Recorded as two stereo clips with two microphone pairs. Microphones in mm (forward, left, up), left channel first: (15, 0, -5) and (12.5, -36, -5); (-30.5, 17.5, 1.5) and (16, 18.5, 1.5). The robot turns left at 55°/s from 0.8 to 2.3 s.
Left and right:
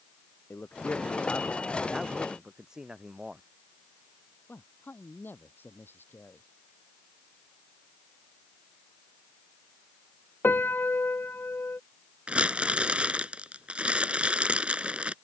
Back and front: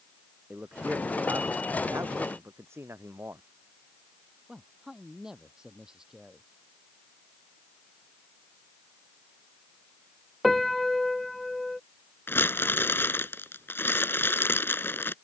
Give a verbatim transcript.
They looked fearfully about them, without moving, but could see nothing more. Well, I never, said Missus Carey.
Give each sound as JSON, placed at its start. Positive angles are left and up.
{"t": 0.5, "sound": "a man speaking", "azimuth_deg": 60}
{"t": 4.5, "sound": "a man speaking", "azimuth_deg": 80}
{"t": 10.4, "sound": "a piano", "azimuth_deg": 95}
{"t": 12.3, "sound": "crumpling", "azimuth_deg": -145}